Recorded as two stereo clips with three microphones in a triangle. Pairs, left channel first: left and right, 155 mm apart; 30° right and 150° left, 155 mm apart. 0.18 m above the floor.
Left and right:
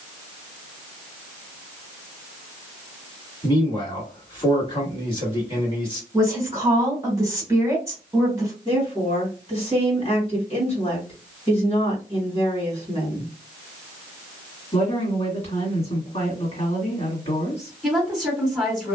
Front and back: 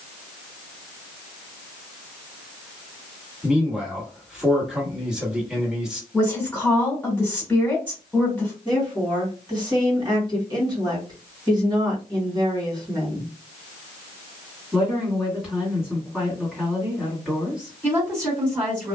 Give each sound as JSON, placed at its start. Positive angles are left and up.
{"t": 3.4, "sound": "a man speaking", "azimuth_deg": 65, "distance_m": 1.9}
{"t": 6.1, "sound": "a woman speaking", "azimuth_deg": -90, "distance_m": 1.0}
{"t": 8.7, "sound": "a woman speaking", "azimuth_deg": 105, "distance_m": 1.6}
{"t": 14.7, "sound": "a woman speaking", "azimuth_deg": 65, "distance_m": 2.0}
{"t": 17.8, "sound": "a woman speaking", "azimuth_deg": -160, "distance_m": 1.3}